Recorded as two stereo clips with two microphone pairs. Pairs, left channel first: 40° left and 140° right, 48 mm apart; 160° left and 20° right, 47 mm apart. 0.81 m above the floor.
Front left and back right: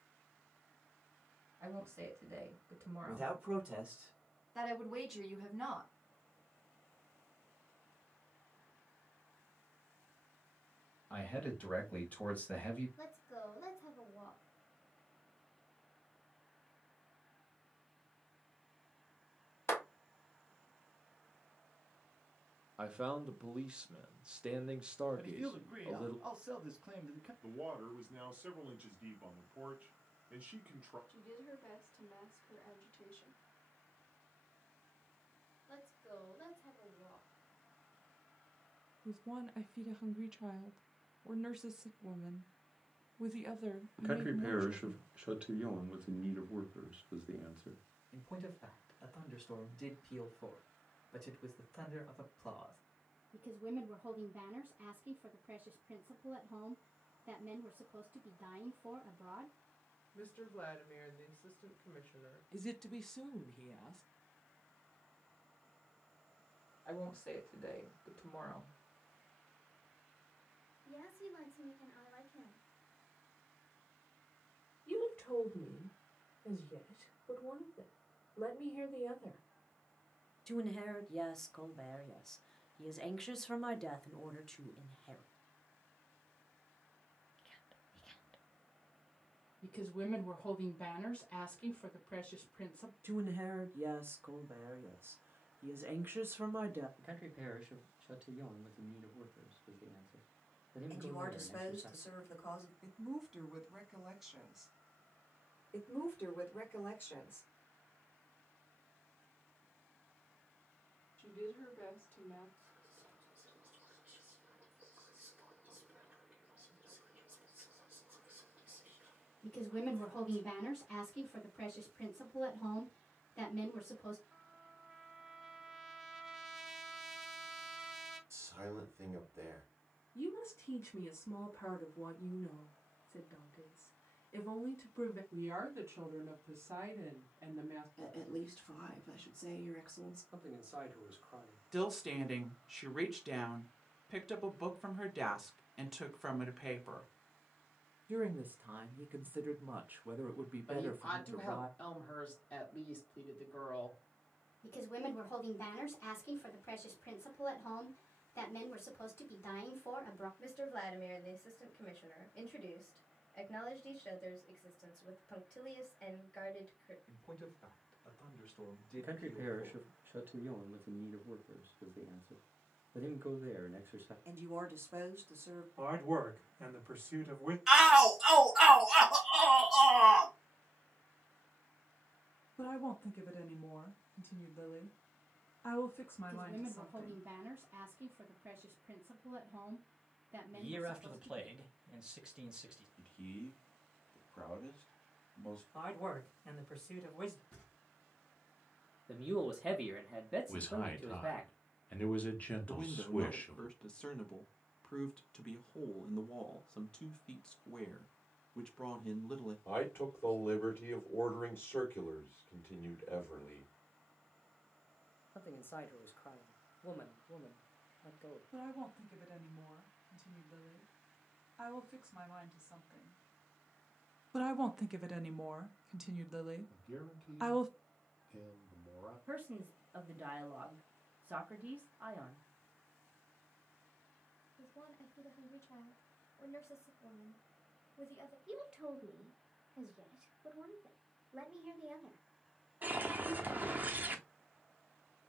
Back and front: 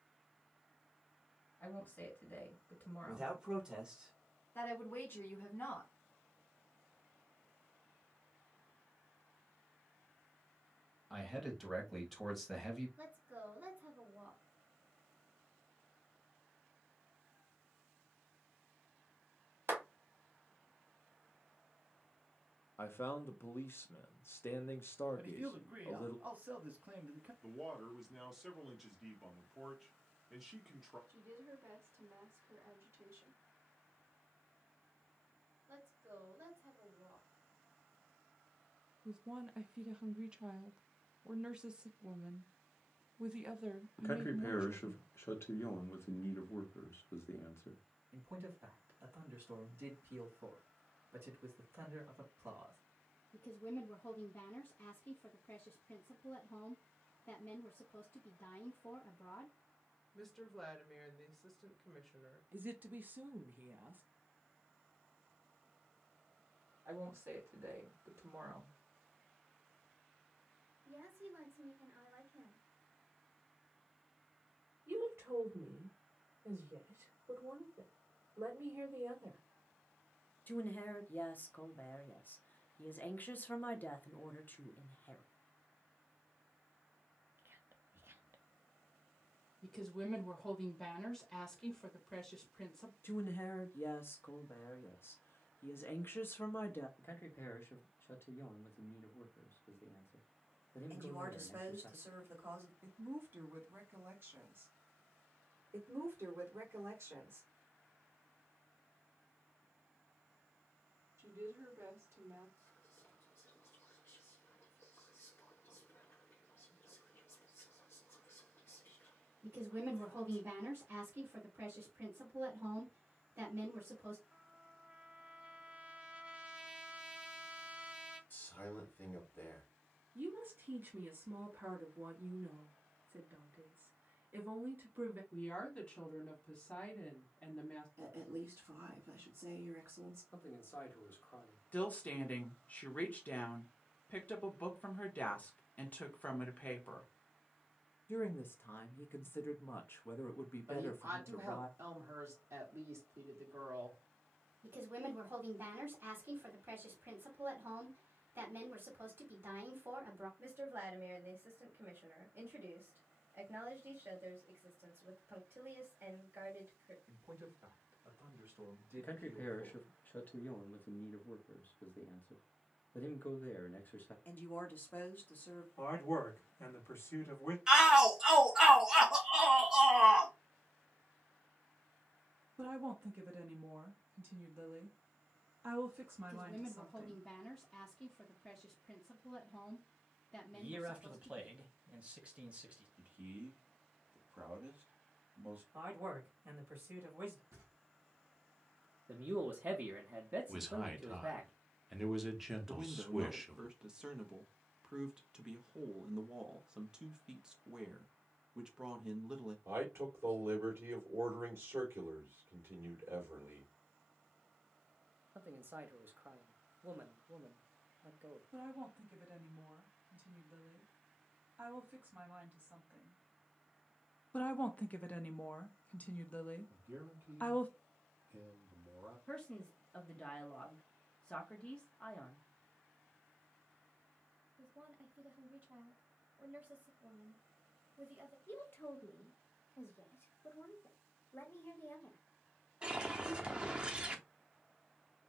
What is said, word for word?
I won't say it today, but tomorrow. Without protest. That I would wager you have not. I headed directly towards the heavy... Let's go. Let's have a walk. I found a policeman standing stargazing. And if you'll agree, a little... I'll, I'll sell this claim to the company. The water was now several inches deep on the porch, and she control... She did her best to mask her agitation. Let's go. Let's have a walk. With one, I feed a hungry child, or nurse a sick woman. With the other, the country parish of Chatillon was in need of workers, was the answer. In point of fact, a thunderstorm did peal forth, but it was the thunder of applause. Because women were holding banners asking for the precious principle at home that men were supposed to be dying for abroad? Mister Vladimir, the assistant commissioner. Is it to be soon, he asked. I won't say it today, but tomorrow. Yes, he likes me and I like him. You have told me, as yet, but one of them. Let me hear the other. To inherit, yes, Colbert, yes. He is anxious for my death in order to inherit. He can't, he can't. Because women were holding banners asking for the precious principle. To inherit, yes, Colbert, yes. He is anxious for my death. The country parish of Chatillon was in need of workers, was the answer. And you are disposed to serve the cause of... It moved her with recollections. It moved her with recollections. She did her best to mask. Because women were holding banners asking for the precious principle at home that men were supposed... Silent thing up there. You must teach me a small part of what you know, said Dantes, if only to prevent... We are the children of Poseidon and the math... At, at least five, I should say, Your Excellence. Something inside her was crying. Still standing, she reached down, picked up a book from her desk, and took from it a paper. During this time, he considered much whether it would be better for him to help Elmhurst, at least, pleaded the girl. Because women were holding banners asking for the precious principle at home that men were supposed to be dying for abroad. Mister Vladimir, the assistant commissioner, introduced, acknowledged each other's existence with punctilious and guarded courtesy. In point of fact, a thunderstorm did... The country parish of Chatillon was in need of workers, was the answer. Let him go there and exercise... And you are disposed to serve... Hard work and the pursuit of wit... Ow! Ow! Ow! Ow! Ow! Ow! But I won't think of it anymore, continued Lily. I will fix my mind to something. Women were holding banners asking for the precious principle at home that men... A year after the plague, in sixteen sixty... And he, the proudest, most... Hard work and the pursuit of wisdom. The mule was heavier and had Betsy clinging to his back. And there was a gentle the window, swish. At first discernible, proved to be a hole in the wall, some two feet square, which brought in little... I took the liberty of ordering circulars, continued Everly. Something inside her was crying. Woman, woman, let go. But I won't think of it anymore, continued Lily. I will fix my mind to something. But I won't think of it anymore, continued Lily. Guarantee I will... And Gomorrah. Persons of the dialogue. Socrates, Ion. With one, I feed a hungry child, or nurse a sick woman. With the other, you have told me, as yet, but one thing. Let me hear the other.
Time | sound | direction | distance
1.6 | a woman speaking | 150° right | 1.5 m
3.1 | a man speaking | 80° right | 1.1 m
4.5 | a woman speaking | 140° left | 1.5 m
11.1 | a man speaking | 75° left | 1.2 m
13.0 | a woman speaking | 30° left | 1.5 m
19.7 | a clap | 10° left | 2 m
22.8 | a man speaking | 160° left | 0.6 m
25.2 | a man speaking | 70° right | 1.0 m
27.4 | a man speaking | 100° right | 0.8 m
31.1 | a woman speaking | 10° right | 1.7 m
35.7 | a woman speaking | 10° right | 2.5 m
39.0 | a woman speaking | 70° right | 0.5 m
44.0 | a man speaking | 155° left | 0.9 m
48.1 | a man speaking | 30° right | 1.7 m
53.3 | a woman speaking | 175° right | 0.7 m
60.1 | a woman speaking | 80° left | 0.9 m
62.5 | a woman speaking | 35° right | 0.6 m
66.8 | a woman speaking | 20° right | 2 m
70.8 | a woman speaking | straight ahead | 2.5 m
74.9 | a woman speaking | 5° right | 2 m
80.5 | a woman speaking | 125° left | 0.6 m
87.4 | whispering | 35° right | 0.6 m
89.6 | a woman speaking | 90° left | 1.0 m
93.0 | a woman speaking | 170° right | 0.8 m
97.0 | a man speaking | 160° left | 1.0 m
100.9 | a woman speaking | 5° left | 2.5 m
102.8 | a woman speaking | 50° right | 1.2 m
105.7 | a woman speaking | 5° right | 2 m
111.2 | a woman speaking | 10° right | 1.7 m
112.6 | whispering | 170° left | 0.9 m
119.4 | a woman speaking | 10° right | 1.6 m
124.3 | a trumpet | 60° right | 0.6 m
128.3 | a man speaking | 155° right | 1.5 m
130.2 | a woman speaking | 20° left | 2 m
135.3 | a woman speaking | 140° right | 1.3 m
138.0 | a woman speaking | 25° right | 2 m
140.3 | a man speaking | 165° left | 1.2 m
141.7 | a woman speaking | 140° left | 0.9 m
148.1 | a woman speaking | straight behind | 0.7 m
150.7 | a woman speaking | 15° right | 1.4 m
154.6 | a woman speaking | 10° left | 2 m
160.4 | a woman speaking | 15° right | 1.7 m
167.1 | a man speaking | 25° right | 1.8 m
169.0 | a man speaking | 160° right | 0.9 m
174.2 | a woman speaking | 160° right | 1.0 m
175.8 | a man speaking | 175° right | 1.1 m
177.7 | a shout | 65° right | 0.8 m
182.6 | a woman speaking | 10° left | 0.7 m
186.2 | a woman speaking | 130° right | 0.7 m
190.5 | a man speaking | 70° right | 1.1 m
193.0 | a man speaking | 15° right | 1.0 m
195.7 | a man speaking | 30° right | 1.6 m
197.5 | knocking | 20° right | 1.9 m
199.1 | a man speaking | 50° right | 0.7 m
200.5 | a man speaking | 65° left | 0.8 m
202.7 | a man speaking | 15° left | 0.6 m
209.7 | a man speaking | straight ahead | 2 m
215.3 | a man speaking | 15° left | 0.6 m
218.5 | a woman speaking | 55° right | 1.1 m
224.3 | a woman speaking | 150° left | 0.5 m
226.7 | a man speaking | 40° right | 1.6 m
229.3 | a man speaking | 145° right | 0.9 m
234.6 | a woman speaking | 25° left | 1.3 m
238.5 | a woman speaking | 150° left | 1.0 m
242.8 | a whoosh | 85° right | 0.6 m